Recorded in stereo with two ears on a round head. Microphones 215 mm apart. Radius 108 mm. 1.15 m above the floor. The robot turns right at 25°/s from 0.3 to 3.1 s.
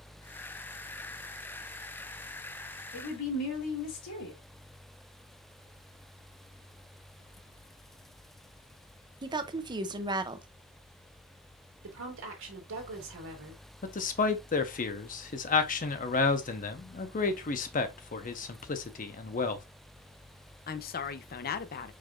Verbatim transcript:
It would be merely mysterious. He felt confused and rattled. The prompt action of Douglas, however... But despite their fears, his action aroused in them a great respect for his simplicity and wealth. I'm sorry you found out about it.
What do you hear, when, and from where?
2.9 s a woman speaking: 65° left (ahead or behind), 2 m; by 4.4 s 70° left (ahead or behind), 2 m
9.2 s a woman speaking: 20° right (ahead or behind), 0.6 m
11.8 s a woman speaking: 60° right (ahead or behind), 2.0 m
13.8 s a man speaking: 35° left (ahead or behind), 0.7 m
20.7 s a woman speaking: 40° left (ahead or behind), 0.6 m